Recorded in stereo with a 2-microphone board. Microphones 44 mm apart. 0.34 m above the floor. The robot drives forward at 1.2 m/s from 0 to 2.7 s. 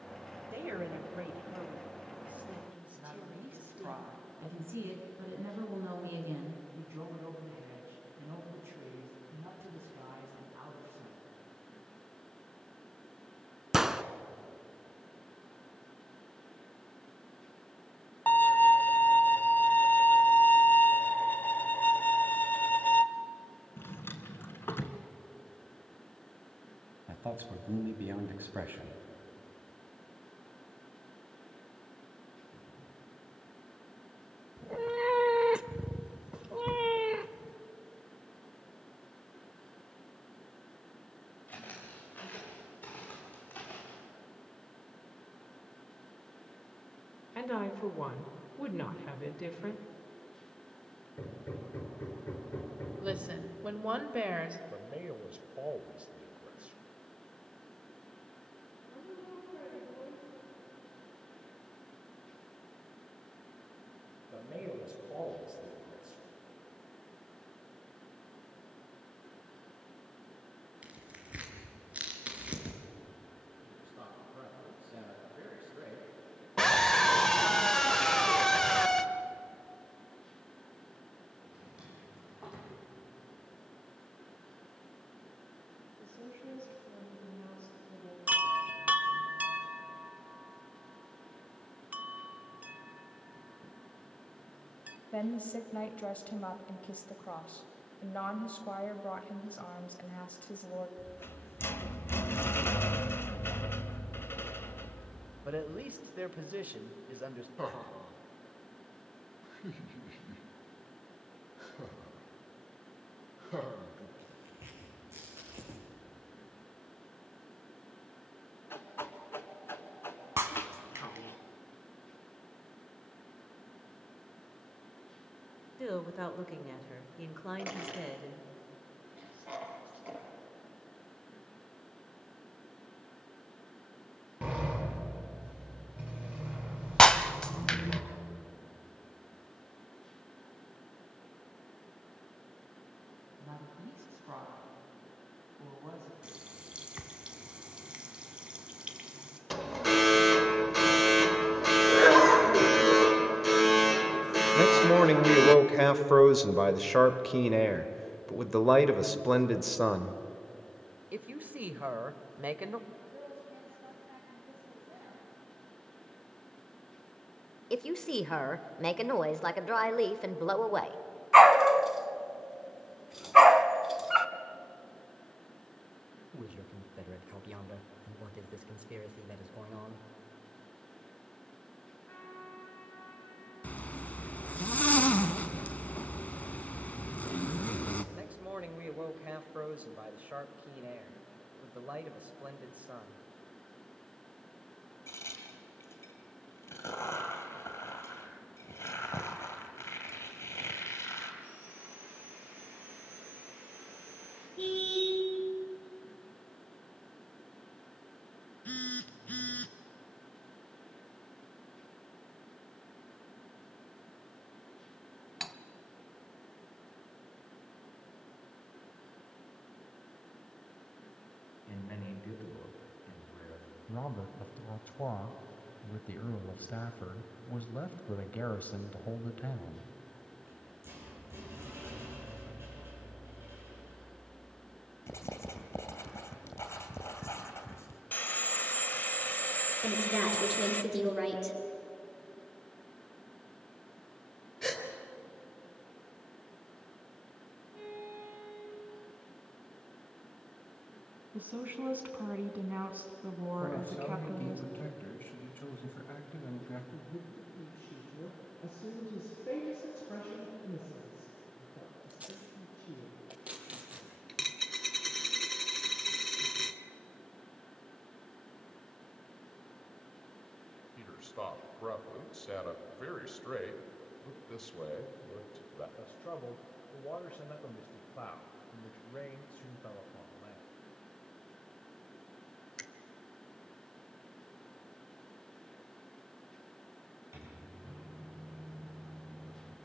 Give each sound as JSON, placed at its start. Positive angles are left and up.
{"t": 0.5, "sound": "a woman speaking", "side_deg": -55, "distance_m": 2.0}
{"t": 3.0, "sound": "a woman speaking", "side_deg": -50, "distance_m": 2.5}
{"t": 4.4, "sound": "a woman speaking", "side_deg": -70, "distance_m": 4.0}
{"t": 6.8, "sound": "a man speaking", "side_deg": -70, "distance_m": 3.5}
{"t": 13.7, "sound": "a gunshot", "side_deg": -15, "distance_m": 0.8}
{"t": 18.3, "sound": "a violin", "side_deg": 50, "distance_m": 0.6}
{"t": 23.8, "sound": "a drawer", "side_deg": 60, "distance_m": 1.3}
{"t": 27.1, "sound": "a man speaking", "side_deg": -45, "distance_m": 2.0}
{"t": 32.5, "sound": "a cupboard door", "side_deg": -25, "distance_m": 8.0}
{"t": 34.6, "sound": "a cat meowing", "side_deg": -20, "distance_m": 0.6}
{"t": 41.5, "sound": "footsteps", "side_deg": 35, "distance_m": 9.0}
{"t": 47.4, "sound": "a woman speaking", "side_deg": 15, "distance_m": 1.4}
{"t": 51.2, "sound": "hammering", "side_deg": 40, "distance_m": 5.5}
{"t": 53.0, "sound": "a woman speaking", "side_deg": -30, "distance_m": 1.5}
{"t": 54.7, "sound": "a man speaking", "side_deg": -25, "distance_m": 1.2}
{"t": 58.9, "sound": "a woman speaking", "side_deg": 25, "distance_m": 7.5}
{"t": 64.3, "sound": "a man speaking", "side_deg": -20, "distance_m": 5.5}
{"t": 70.8, "sound": "tearing paper", "side_deg": -35, "distance_m": 3.0}
{"t": 73.6, "sound": "a man speaking", "side_deg": -45, "distance_m": 4.5}
{"t": 76.6, "sound": "a scream", "side_deg": 10, "distance_m": 1.3}
{"t": 81.5, "sound": "a drawer", "side_deg": -25, "distance_m": 8.0}
{"t": 86.0, "sound": "a woman speaking", "side_deg": -65, "distance_m": 7.0}
{"t": 88.3, "sound": "a chime", "side_deg": -35, "distance_m": 0.7}
{"t": 95.1, "sound": "a woman speaking", "side_deg": 30, "distance_m": 1.6}
{"t": 101.0, "sound": "a rattle", "side_deg": 60, "distance_m": 0.6}
{"t": 105.5, "sound": "a man speaking", "side_deg": -35, "distance_m": 1.1}
{"t": 107.6, "sound": "laughter", "side_deg": 0, "distance_m": 1.0}
{"t": 114.2, "sound": "tearing paper", "side_deg": -90, "distance_m": 5.0}
{"t": 118.7, "sound": "a whoosh", "side_deg": 65, "distance_m": 1.2}
{"t": 120.4, "sound": "breaking glass", "side_deg": -70, "distance_m": 1.8}
{"t": 125.8, "sound": "a woman speaking", "side_deg": 0, "distance_m": 1.4}
{"t": 127.6, "sound": "a squeak", "side_deg": -30, "distance_m": 5.0}
{"t": 134.4, "sound": "a sliding door", "side_deg": -30, "distance_m": 5.0}
{"t": 137.0, "sound": "breaking glass", "side_deg": 20, "distance_m": 0.9}
{"t": 143.4, "sound": "a woman speaking", "side_deg": -65, "distance_m": 2.5}
{"t": 146.2, "sound": "a running tap", "side_deg": -25, "distance_m": 1.7}
{"t": 149.5, "sound": "an alarm", "side_deg": 0, "distance_m": 0.8}
{"t": 154.6, "sound": "a man speaking", "side_deg": 0, "distance_m": 1.0}
{"t": 161.1, "sound": "a woman speaking", "side_deg": -35, "distance_m": 1.0}
{"t": 162.9, "sound": "a woman speaking", "side_deg": -55, "distance_m": 2.5}
{"t": 167.7, "sound": "a woman speaking", "side_deg": 15, "distance_m": 0.8}
{"t": 171.3, "sound": "a dog barking", "side_deg": -5, "distance_m": 0.9}
{"t": 176.3, "sound": "a man speaking", "side_deg": -25, "distance_m": 1.3}
{"t": 182.1, "sound": "a trumpet", "side_deg": 45, "distance_m": 5.5}
{"t": 183.6, "sound": "a zipper", "side_deg": 35, "distance_m": 1.0}
{"t": 188.1, "sound": "a man speaking", "side_deg": -35, "distance_m": 1.4}
{"t": 195.1, "sound": "a crack", "side_deg": 85, "distance_m": 2.5}
{"t": 201.4, "sound": "sawing", "side_deg": -50, "distance_m": 8.0}
{"t": 204.6, "sound": "a car horn", "side_deg": 25, "distance_m": 8.5}
{"t": 208.7, "sound": "a phone buzzing", "side_deg": 45, "distance_m": 0.7}
{"t": 215.4, "sound": "cutlery clinking", "side_deg": 0, "distance_m": 0.8}
{"t": 221.7, "sound": "a man speaking", "side_deg": 35, "distance_m": 3.0}
{"t": 223.9, "sound": "a man speaking", "side_deg": 35, "distance_m": 1.4}
{"t": 230.3, "sound": "a rattle", "side_deg": -75, "distance_m": 6.5}
{"t": 235.1, "sound": "writing", "side_deg": 85, "distance_m": 2.5}
{"t": 238.1, "sound": "sawing", "side_deg": 45, "distance_m": 1.0}
{"t": 239.8, "sound": "a woman speaking", "side_deg": -10, "distance_m": 5.0}
{"t": 244.6, "sound": "a gasp", "side_deg": 10, "distance_m": 3.5}
{"t": 247.7, "sound": "a violin", "side_deg": -25, "distance_m": 7.5}
{"t": 251.3, "sound": "a woman speaking", "side_deg": -35, "distance_m": 2.5}
{"t": 253.6, "sound": "a man speaking", "side_deg": 40, "distance_m": 1.9}
{"t": 256.9, "sound": "a woman speaking", "side_deg": 20, "distance_m": 5.0}
{"t": 262.1, "sound": "tape being pulled", "side_deg": -25, "distance_m": 3.0}
{"t": 264.3, "sound": "a dropped coin", "side_deg": 0, "distance_m": 0.9}
{"t": 271.0, "sound": "a man speaking", "side_deg": 10, "distance_m": 1.7}
{"t": 276.0, "sound": "a man speaking", "side_deg": 30, "distance_m": 1.1}
{"t": 282.8, "sound": "a finger snap", "side_deg": 15, "distance_m": 0.9}
{"t": 287.3, "sound": "a microwave", "side_deg": -85, "distance_m": 6.0}